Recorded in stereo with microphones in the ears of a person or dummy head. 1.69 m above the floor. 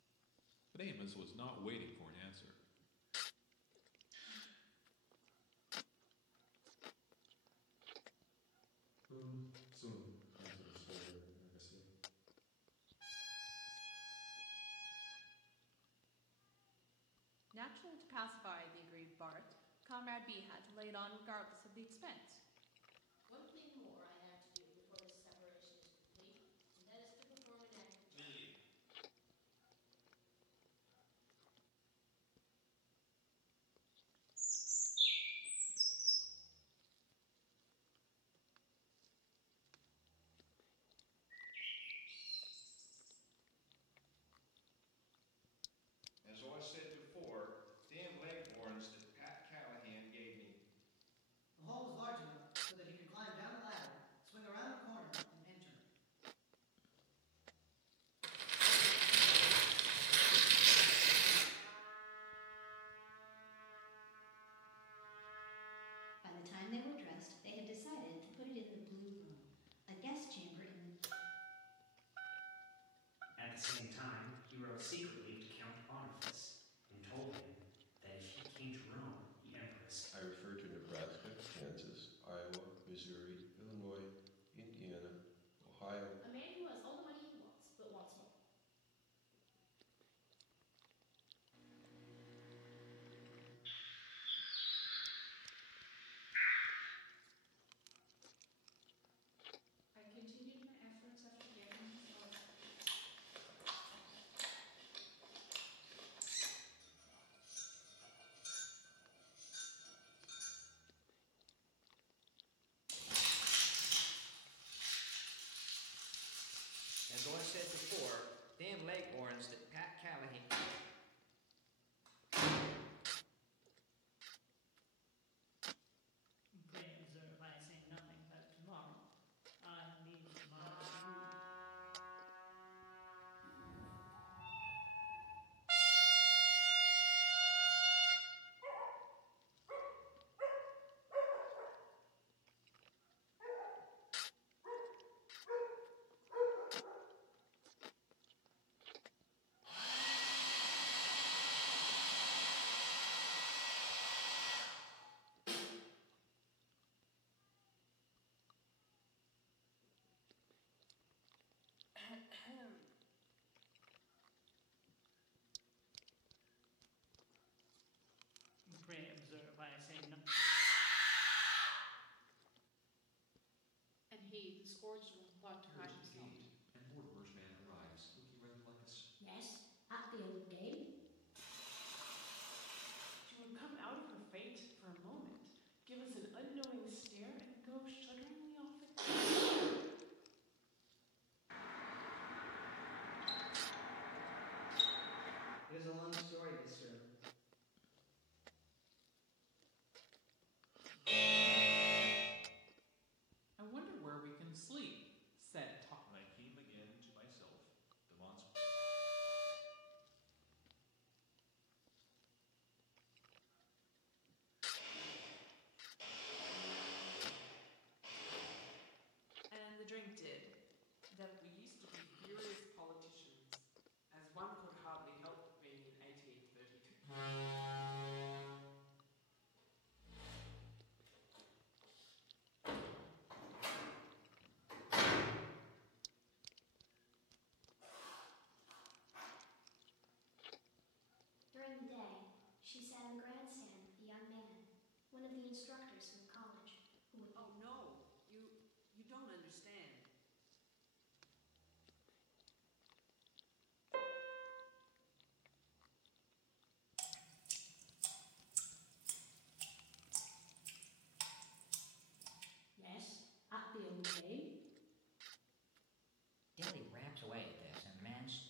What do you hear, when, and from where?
0.7 s a man speaking: 35° left (ahead or behind), 0.5 m
4.1 s a gasp: 25° right (ahead or behind), 0.8 m
9.1 s a man speaking: 85° left, 1.8 m
13.0 s a trumpet: 20° left (ahead or behind), 1.8 m
17.5 s a woman speaking: 20° right (ahead or behind), 0.5 m
23.3 s a woman speaking: 75° left (ahead or behind), 2.5 m
28.1 s a man speaking: 65° left (ahead or behind), 3.5 m
34.4 s a bird: 30° left (ahead or behind), 3.5 m
41.3 s a bird: 75° left (ahead or behind), 3 m
46.2 s a man speaking: 45° left (ahead or behind), 2.0 m
51.6 s a man speaking: 80° left, 3.5 m
58.2 s tearing paper: 45° right (ahead or behind), 0.6 m
61.5 s a trumpet: 30° right (ahead or behind), 0.6 m
66.2 s a woman speaking: 50° left (ahead or behind), 1.4 m
71.0 s a chime: 65° right (ahead or behind), 0.5 m
73.4 s a man speaking: 45° left (ahead or behind), 3.5 m
80.1 s a man speaking: 5° right (ahead or behind), 1.5 m
86.2 s a woman speaking: 70° left (ahead or behind), 1.0 m
91.5 s a microwave: 10° left (ahead or behind), 0.7 m
93.7 s a bird: 60° left (ahead or behind), 2 m
99.9 s a woman speaking: 65° left (ahead or behind), 3 m
101.4 s chewing: 10° right (ahead or behind), 1.1 m
106.8 s cutlery clinking: 75° left (ahead or behind), 3 m
112.9 s crumpling: 25° right (ahead or behind), 1.8 m
117.1 s a man speaking: 45° right (ahead or behind), 0.6 m
120.5 s a door slam: 20° right (ahead or behind), 0.9 m
126.5 s a woman speaking: 45° left (ahead or behind), 1.2 m
130.6 s a trumpet: 65° left (ahead or behind), 3.5 m
133.4 s a cat meowing: 10° left (ahead or behind), 1.1 m
135.7 s a trumpet: 15° right (ahead or behind), 0.7 m
138.6 s a dog barking: 10° right (ahead or behind), 1.4 m
143.4 s a dog barking: 65° left (ahead or behind), 2.5 m
149.6 s a hair dryer: 35° left (ahead or behind), 3.5 m
155.5 s a snare drum: 60° left (ahead or behind), 2.5 m
161.9 s throat clearing: centre (ahead or behind), 0.7 m
168.7 s a woman speaking: centre (ahead or behind), 0.9 m
170.3 s a scream: 60° left (ahead or behind), 3.5 m
174.1 s a woman speaking: 5° left (ahead or behind), 1.0 m
175.7 s a man speaking: 40° left (ahead or behind), 1.7 m
179.2 s a woman speaking: 65° left (ahead or behind), 1.2 m
181.3 s boiling: 10° left (ahead or behind), 2.5 m
183.3 s a woman speaking: 5° right (ahead or behind), 1.5 m
189.0 s a zipper: 20° right (ahead or behind), 0.9 m
191.5 s a doorbell: 45° left (ahead or behind), 0.9 m
195.7 s a man speaking: 45° left (ahead or behind), 1.4 m
201.1 s a buzzer: 5° left (ahead or behind), 1.5 m
203.6 s a woman speaking: 25° right (ahead or behind), 0.6 m
206.1 s a man speaking: 60° left (ahead or behind), 1.0 m
208.6 s an alarm: 65° left (ahead or behind), 4 m
214.8 s a blender: 25° left (ahead or behind), 2.5 m
219.5 s a woman speaking: 75° left (ahead or behind), 1.1 m
221.4 s a woman speaking: 80° left, 2.0 m
227.0 s a door slam: 25° left (ahead or behind), 1.2 m
233.3 s a door slam: 25° left (ahead or behind), 4 m
237.8 s writing: 40° left (ahead or behind), 1.6 m
241.5 s a woman speaking: 35° left (ahead or behind), 3 m
247.3 s a woman speaking: 45° right (ahead or behind), 0.6 m
253.9 s a piano: 45° right (ahead or behind), 0.7 m
257.0 s dripping: 35° right (ahead or behind), 0.6 m
262.8 s a woman speaking: 15° left (ahead or behind), 1.9 m
266.6 s a man speaking: 15° right (ahead or behind), 1.1 m